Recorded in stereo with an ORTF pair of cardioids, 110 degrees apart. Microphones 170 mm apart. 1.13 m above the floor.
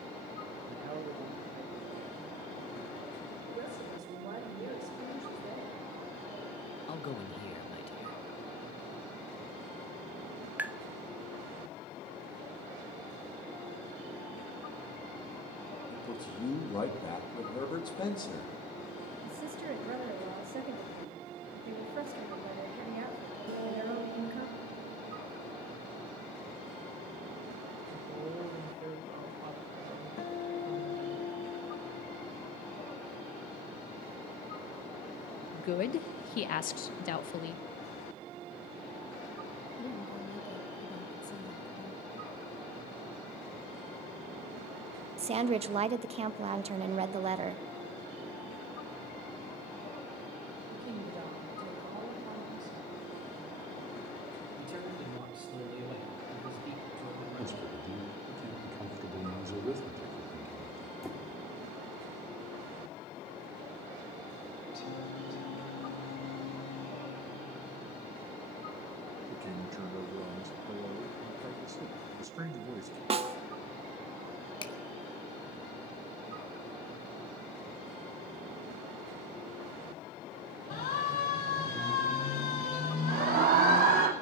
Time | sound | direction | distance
0.7 | a man speaking | 65° right | 0.5 m
3.5 | a woman speaking | 50° right | 4 m
6.9 | a man speaking | 35° left | 0.9 m
10.6 | tapping | 10° right | 0.7 m
15.9 | a man speaking | 25° left | 2 m
19.2 | a woman speaking | 60° right | 1.9 m
23.5 | a guitar | 60° right | 5.5 m
27.9 | a woman speaking | 40° right | 1.4 m
30.2 | a guitar | 55° left | 1.2 m
35.5 | a woman speaking | 60° left | 0.9 m
39.8 | a woman speaking | 25° left | 1.3 m
45.2 | a woman speaking | 35° right | 0.8 m
50.7 | a woman speaking | 45° right | 4.5 m
54.6 | a man speaking | 25° right | 3 m
57.4 | a man speaking | 15° right | 2.5 m
61.0 | a squeak | straight ahead | 1.8 m
64.7 | singing | 65° left | 3.5 m
69.3 | a man speaking | 20° right | 1.0 m
73.1 | a snare drum | 35° right | 1.0 m
74.6 | a finger snap | 25° left | 1.1 m
80.7 | a siren | 65° left | 5 m
83.1 | a scream | 60° right | 0.8 m